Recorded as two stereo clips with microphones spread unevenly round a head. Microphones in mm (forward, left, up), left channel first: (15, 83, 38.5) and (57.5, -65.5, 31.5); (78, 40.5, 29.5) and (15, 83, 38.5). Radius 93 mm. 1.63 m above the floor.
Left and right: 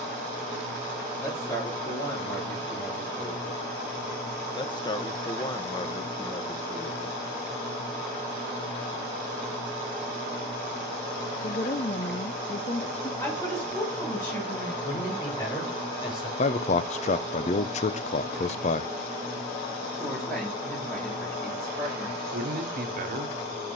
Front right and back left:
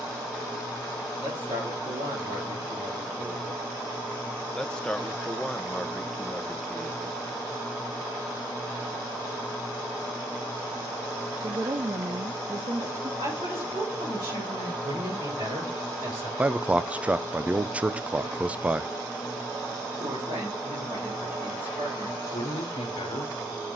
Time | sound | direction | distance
1.2 | a man speaking | straight behind | 3.5 m
4.5 | a man speaking | 50° left | 1.1 m
11.4 | a woman speaking | 135° left | 0.6 m
13.2 | a woman speaking | 175° right | 5.5 m
14.8 | a man speaking | 175° left | 5 m
16.4 | a man speaking | 90° left | 0.6 m
20.0 | a woman speaking | 170° right | 3.5 m
22.3 | a man speaking | 50° right | 1.3 m